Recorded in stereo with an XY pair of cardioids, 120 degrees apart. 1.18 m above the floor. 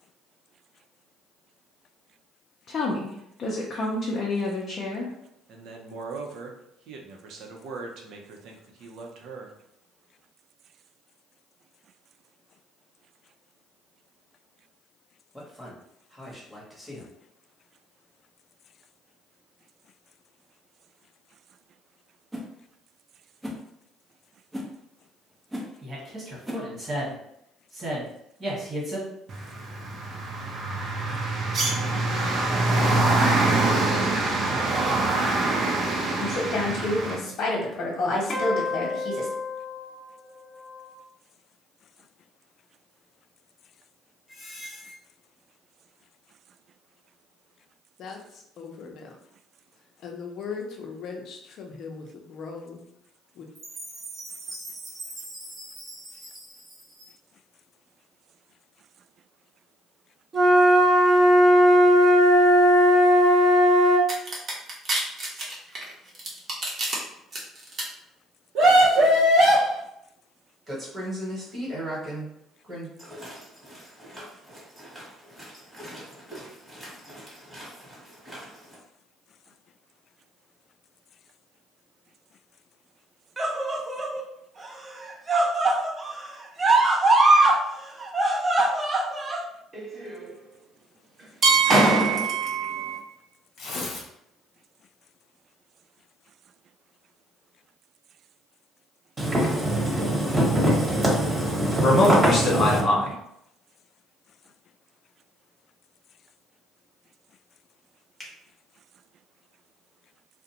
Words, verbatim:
Tell me, does it come to any other chair? And then, moreover, he had never said a word to make her think that he loved her. What fun. How I should like to see him. He had kissed her foot and said, said, yes, he had said... Sit down too, in spite of the protocol, I still declare that he's a... That's over now. And the words were wrenched from him with a groan, with got springs in his feet, I reckon. Grin. For a moment, we stood eye to eye.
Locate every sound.
2.7 s a woman speaking: 40° left, 0.5 m
5.5 s a man speaking: 65° right, 0.6 m
15.3 s a man speaking: straight ahead, 1.0 m
22.3 s a whoosh: 10° right, 0.6 m
25.8 s a man speaking: 25° right, 1.3 m
29.3 s a bird: 45° right, 0.6 m
36.2 s a woman speaking: 55° left, 1.1 m
38.3 s a guitar: 25° left, 0.7 m
44.3 s a squeak: 15° left, 0.8 m
48.0 s a woman speaking: 55° left, 0.6 m
53.5 s a chime: 40° right, 0.8 m
60.3 s a flute: 25° right, 1.4 m
64.1 s a crack: 40° right, 0.8 m
68.5 s a scream: 70° right, 0.7 m
70.7 s a woman speaking: 20° right, 1.2 m
73.0 s a rattle: 10° right, 1.2 m
83.4 s a scream: 25° right, 0.6 m
89.7 s a door slam: 25° right, 1.4 m
91.4 s a bell: 40° right, 0.6 m
93.6 s tearing paper: 55° left, 1.2 m
99.2 s boiling: 25° right, 1.3 m
101.8 s a man speaking: 35° left, 0.9 m
108.2 s a finger snap: 15° left, 0.9 m